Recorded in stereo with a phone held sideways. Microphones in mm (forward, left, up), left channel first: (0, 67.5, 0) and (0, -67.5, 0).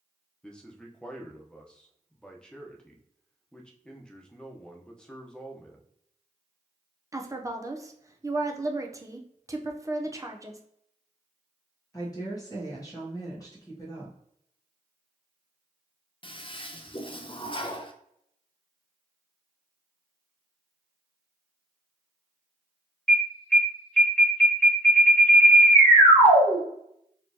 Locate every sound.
0.4 s a man speaking: 5° left (ahead or behind), 0.8 m
7.1 s a woman speaking: 20° right (ahead or behind), 0.6 m
11.9 s a woman speaking: 25° left (ahead or behind), 1.3 m
16.2 s a toilet flushing: 35° left (ahead or behind), 0.5 m
23.1 s an alarm: 5° left (ahead or behind), 1.8 m